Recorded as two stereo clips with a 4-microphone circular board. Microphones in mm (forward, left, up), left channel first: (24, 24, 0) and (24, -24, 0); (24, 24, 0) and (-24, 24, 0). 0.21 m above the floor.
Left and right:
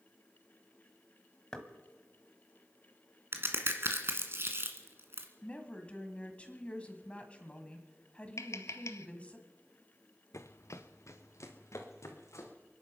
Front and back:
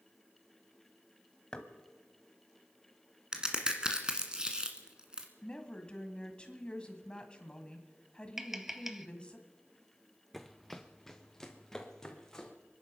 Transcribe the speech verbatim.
Never during their two years of matrimony had he and Katie been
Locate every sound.
1.5 s knocking: 40° left, 1.4 m
3.3 s a crack: 110° right, 1.7 m
5.4 s a woman speaking: 50° left, 1.7 m
8.4 s tapping: 100° left, 0.7 m
10.3 s running footsteps: 90° left, 0.6 m; by 12.5 s 80° left, 3 m